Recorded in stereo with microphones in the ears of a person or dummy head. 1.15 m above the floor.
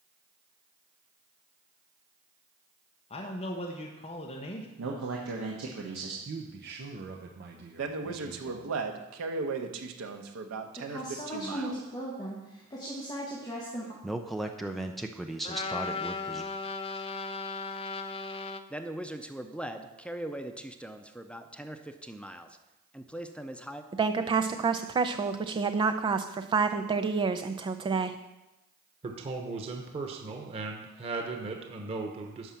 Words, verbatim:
I don't know whether you'd call it an agent. No collector of antiquities is... You'd be sure of it, my dear. Then the wizards who were bled carry away the two stones for about ten or fifteen miles. It cost so much money to clothe them that she decided to dress them up. No collector of antiquities has thought it would be. Then the wizards who were bled carry away the two stones for about ten or fifteen miles and place them as high... The banker passed across the threshold which he had not crossed for five and thirty years until today. Her tone was impersonal and had in it a note of disappointment.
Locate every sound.
3.1 s a man speaking: 25° left (ahead or behind), 0.9 m
4.8 s a man speaking: 80° right, 1.4 m
6.2 s a man speaking: 45° right (ahead or behind), 0.9 m
7.8 s a man speaking: 80° right, 1.3 m
10.8 s a woman speaking: 15° left (ahead or behind), 1.6 m
14.0 s a man speaking: centre (ahead or behind), 0.6 m
15.4 s a trumpet: 30° left (ahead or behind), 0.5 m
18.7 s a man speaking: 5° left (ahead or behind), 0.5 m
23.9 s a woman speaking: 25° right (ahead or behind), 0.6 m
29.0 s a man speaking: 30° right (ahead or behind), 1.1 m